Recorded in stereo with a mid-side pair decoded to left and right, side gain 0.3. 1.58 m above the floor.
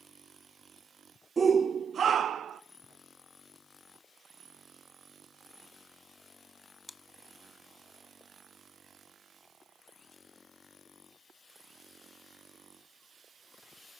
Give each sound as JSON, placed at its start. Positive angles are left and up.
{"t": 1.4, "sound": "a shout", "azimuth_deg": -45, "distance_m": 0.6}
{"t": 6.9, "sound": "chewing", "azimuth_deg": 35, "distance_m": 0.5}